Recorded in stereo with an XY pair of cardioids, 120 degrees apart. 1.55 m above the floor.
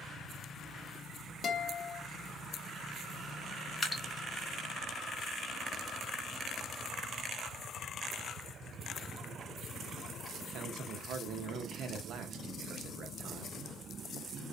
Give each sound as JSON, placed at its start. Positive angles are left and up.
{"t": 1.4, "sound": "a guitar", "azimuth_deg": 35, "distance_m": 0.7}
{"t": 3.8, "sound": "dripping", "azimuth_deg": 25, "distance_m": 0.7}
{"t": 10.4, "sound": "a man speaking", "azimuth_deg": -65, "distance_m": 0.6}